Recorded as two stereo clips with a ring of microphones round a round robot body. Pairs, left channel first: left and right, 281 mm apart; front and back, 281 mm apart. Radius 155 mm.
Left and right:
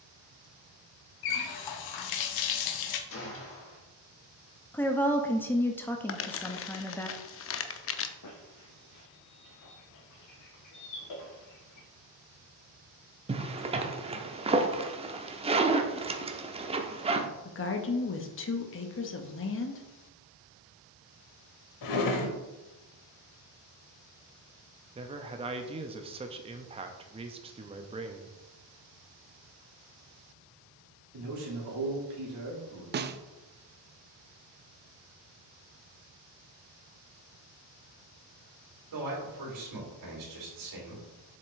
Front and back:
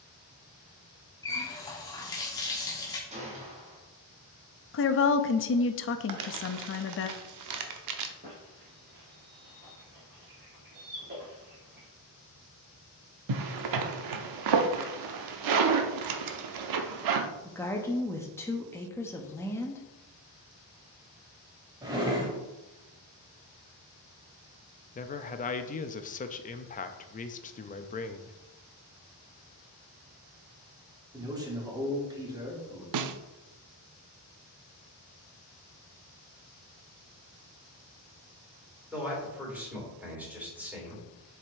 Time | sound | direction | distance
1.2 | a running tap | 80° left | 0.8 m
3.1 | a gunshot | 115° left | 1.4 m
4.7 | a woman speaking | 10° left | 0.6 m
6.1 | crumpling | 140° left | 0.6 m
8.2 | a squeak | 115° left | 2.5 m
13.3 | a zipper | 160° right | 0.7 m
17.4 | a woman speaking | 75° left | 0.8 m
21.8 | a drawer | 100° left | 0.9 m
24.9 | a man speaking | 35° right | 0.5 m
31.1 | a man speaking | 105° right | 2 m
32.9 | a snare drum | 150° right | 0.5 m
38.9 | a man speaking | 95° right | 3 m